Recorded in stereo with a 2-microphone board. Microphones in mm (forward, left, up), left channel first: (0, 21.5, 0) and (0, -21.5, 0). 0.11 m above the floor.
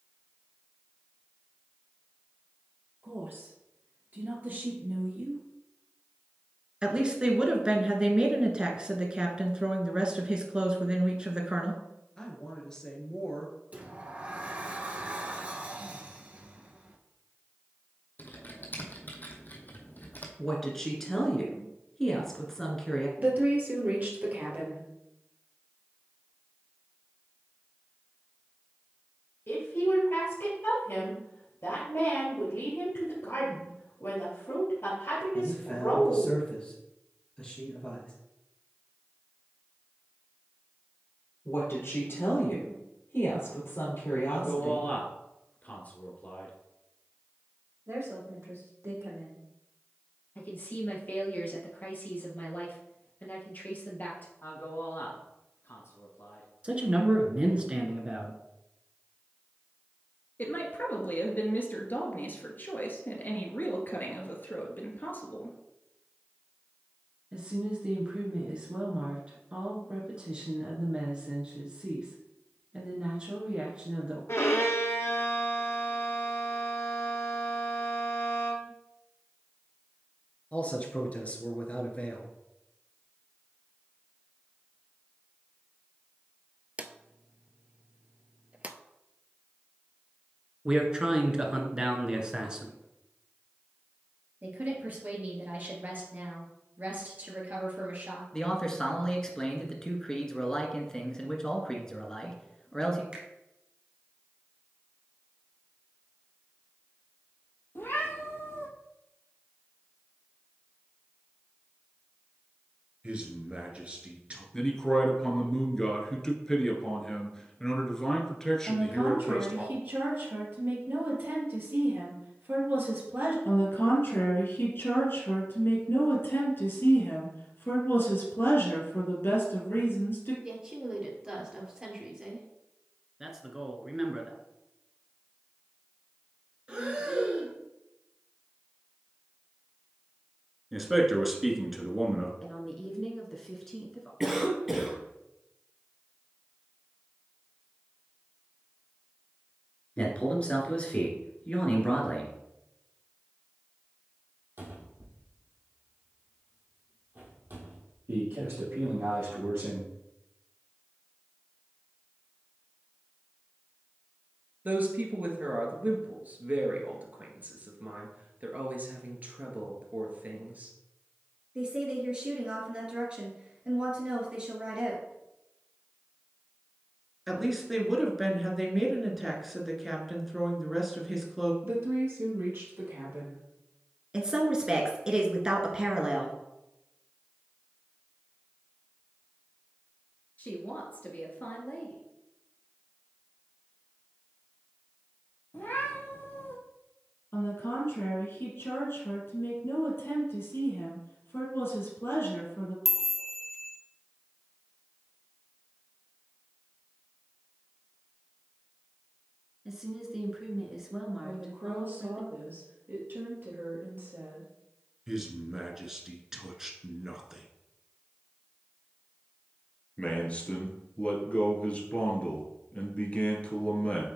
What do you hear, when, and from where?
3.0 s a woman speaking: 55° right (ahead or behind), 3 m; by 5.5 s 35° right (ahead or behind), 2 m
6.8 s a woman speaking: 20° right (ahead or behind), 1.2 m
12.2 s a woman speaking: 15° left (ahead or behind), 1.6 m
13.7 s a sliding door: 30° right (ahead or behind), 0.9 m
18.2 s typing on a keyboard: 45° left (ahead or behind), 1.2 m
20.4 s a woman speaking: 5° left (ahead or behind), 1.3 m
23.2 s a woman speaking: 40° right (ahead or behind), 2 m
29.5 s a woman speaking: 55° left (ahead or behind), 3 m
35.3 s a man speaking: 25° left (ahead or behind), 2 m
41.5 s a woman speaking: 65° left (ahead or behind), 3 m
44.3 s a man speaking: 35° left (ahead or behind), 1.7 m
47.9 s a woman speaking: 70° right (ahead or behind), 3.5 m
50.4 s a woman speaking: 45° left (ahead or behind), 2.5 m
54.4 s a man speaking: 70° left (ahead or behind), 3.5 m
56.6 s a man speaking: 25° right (ahead or behind), 1.2 m
60.4 s a woman speaking: 45° left (ahead or behind), 1.5 m
67.3 s a woman speaking: 25° right (ahead or behind), 1.7 m
74.3 s a violin: 75° left (ahead or behind), 1.0 m
80.5 s a man speaking: 30° left (ahead or behind), 1.4 m
86.8 s a drawer: 30° right (ahead or behind), 0.5 m
90.7 s a man speaking: 20° right (ahead or behind), 1.1 m
94.4 s a woman speaking: 40° right (ahead or behind), 2 m
98.3 s a man speaking: 15° left (ahead or behind), 1.2 m
103.1 s a finger snap: 20° right (ahead or behind), 1.6 m
107.8 s a cat meowing: 65° left (ahead or behind), 1.5 m
113.0 s a man speaking: 30° right (ahead or behind), 1.5 m
114.5 s a man speaking: 10° left (ahead or behind), 1.4 m
118.7 s a woman speaking: 55° right (ahead or behind), 3 m
123.5 s a woman speaking: 55° left (ahead or behind), 3 m
130.4 s a woman speaking: 15° right (ahead or behind), 2.0 m
133.2 s a man speaking: 10° right (ahead or behind), 1.1 m
136.7 s breathing: 25° right (ahead or behind), 1.6 m
140.7 s a man speaking: 5° right (ahead or behind), 1.4 m
142.4 s a woman speaking: 10° left (ahead or behind), 1.1 m
144.2 s a cough: 10° right (ahead or behind), 1.8 m
150.0 s a man speaking: 25° left (ahead or behind), 1.6 m
154.6 s a cupboard door: 55° right (ahead or behind), 2.5 m
158.1 s a man speaking: 60° right (ahead or behind), 3.5 m
164.7 s a man speaking: 40° right (ahead or behind), 1.6 m
171.6 s a woman speaking: 25° right (ahead or behind), 1.8 m
177.3 s a woman speaking: 5° right (ahead or behind), 1.5 m
181.6 s a woman speaking: 60° right (ahead or behind), 3 m
184.1 s a woman speaking: 20° right (ahead or behind), 1.2 m
190.4 s a woman speaking: 40° left (ahead or behind), 1.9 m
195.5 s a cat meowing: 50° left (ahead or behind), 1.8 m
197.3 s a woman speaking: 65° left (ahead or behind), 3 m
202.8 s a chime: 5° right (ahead or behind), 0.6 m
209.7 s a woman speaking: 10° right (ahead or behind), 1.6 m
211.2 s a woman speaking: 55° right (ahead or behind), 2.5 m
215.1 s a man speaking: 10° right (ahead or behind), 1.3 m
220.0 s a man speaking: 30° left (ahead or behind), 1.7 m